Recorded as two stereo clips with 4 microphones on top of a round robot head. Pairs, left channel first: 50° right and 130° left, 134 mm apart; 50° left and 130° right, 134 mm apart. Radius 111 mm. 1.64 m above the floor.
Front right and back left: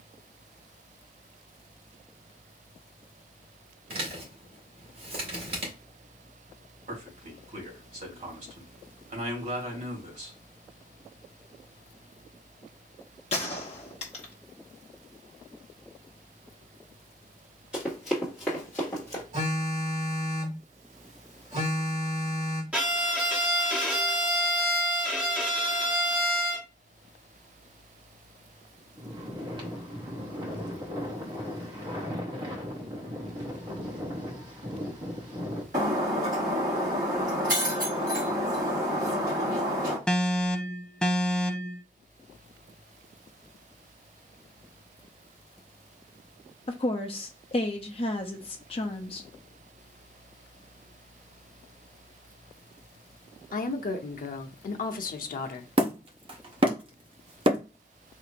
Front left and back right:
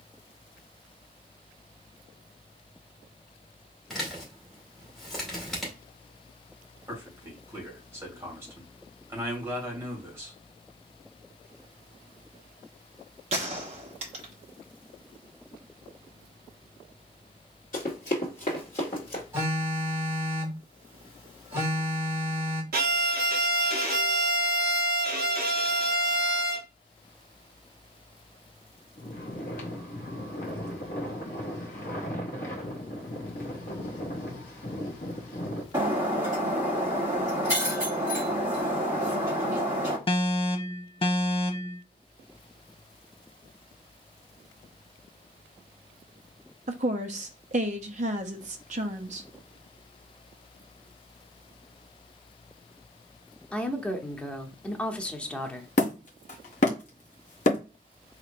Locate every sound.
3.9 s a man speaking: 135° left, 2 m
6.9 s a man speaking: 155° left, 2.5 m
13.3 s a gunshot: 90° right, 0.8 m
17.7 s running footsteps: 55° left, 1.9 m; by 19.2 s 10° left, 1.9 m
19.3 s a phone buzzing: 155° left, 3 m
22.7 s a violin: 145° right, 0.7 m
29.0 s snoring: 75° left, 0.8 m
35.7 s breaking glass: 160° left, 1.5 m
40.1 s an alarm: 35° left, 0.8 m
46.7 s a woman speaking: 100° right, 0.5 m
53.5 s a woman speaking: 35° right, 0.8 m
55.8 s hammering: 80° left, 0.5 m